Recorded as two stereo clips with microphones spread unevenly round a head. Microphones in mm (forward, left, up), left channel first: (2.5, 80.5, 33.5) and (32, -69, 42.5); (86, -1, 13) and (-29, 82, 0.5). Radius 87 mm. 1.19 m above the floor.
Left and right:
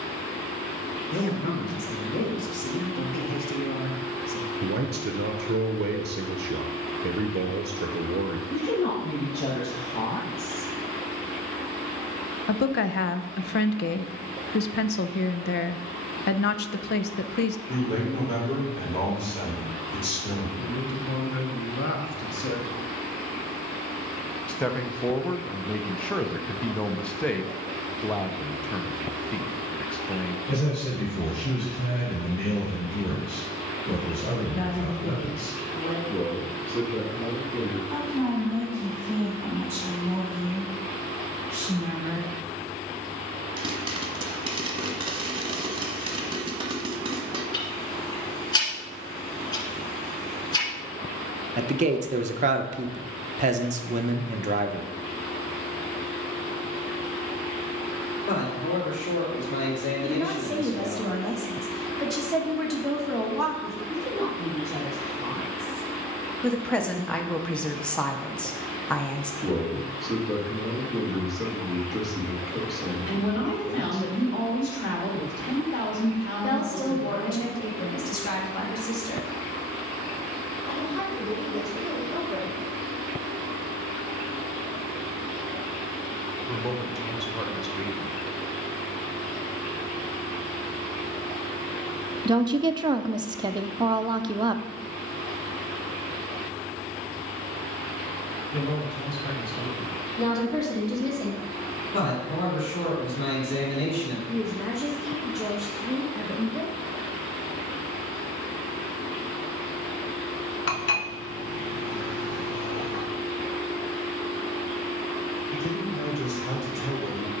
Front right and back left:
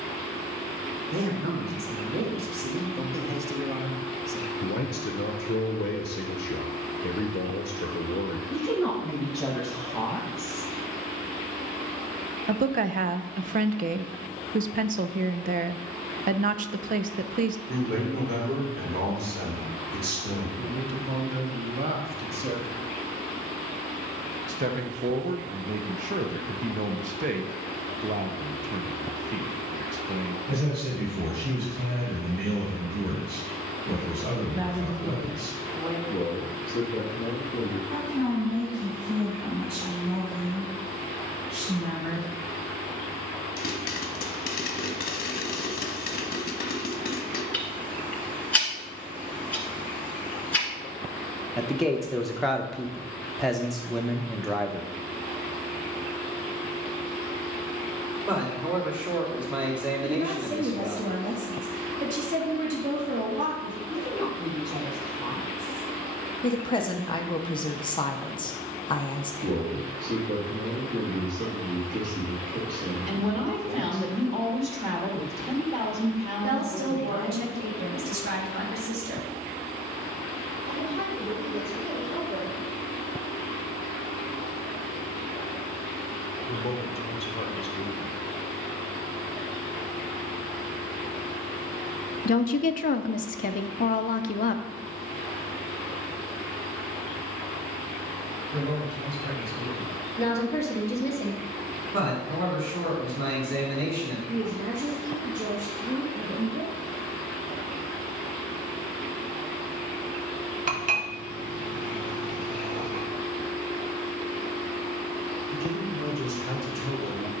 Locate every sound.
1.1 s a man speaking: 140° left, 2.0 m
3.0 s a man speaking: 75° left, 1.4 m
4.6 s a man speaking: 70° right, 0.7 m
8.5 s a woman speaking: 55° left, 1.4 m
12.5 s a woman speaking: 115° left, 0.5 m
17.7 s a man speaking: 155° left, 3.5 m
20.6 s a man speaking: 100° left, 1.8 m
24.5 s a man speaking: 175° right, 0.6 m
30.5 s a man speaking: 160° left, 4 m
34.5 s a woman speaking: 85° left, 1.6 m
36.1 s a man speaking: 20° left, 1.3 m
37.9 s a woman speaking: 155° right, 4 m
43.6 s a pop: 20° right, 1.1 m
47.5 s ticking: 40° left, 2.5 m
51.6 s a man speaking: 125° right, 0.7 m
58.3 s a man speaking: 65° left, 3 m
60.0 s a woman speaking: 170° right, 2 m
63.9 s a woman speaking: 145° right, 4.5 m
66.4 s a woman speaking: 20° left, 0.8 m
69.4 s a man speaking: 170° right, 1.6 m
73.1 s a woman speaking: 95° left, 2.5 m
76.4 s a woman speaking: 165° left, 2.5 m
80.6 s a woman speaking: 170° right, 4 m
86.5 s a man speaking: 10° left, 1.6 m
92.2 s a woman speaking: 15° right, 0.6 m
98.5 s a man speaking: 165° left, 4 m
100.2 s a woman speaking: 35° left, 1.8 m
101.9 s a man speaking: 160° left, 3.5 m
104.3 s a woman speaking: 165° right, 1.1 m
110.7 s dishes clattering: 115° left, 1.4 m
115.5 s a man speaking: 150° left, 3 m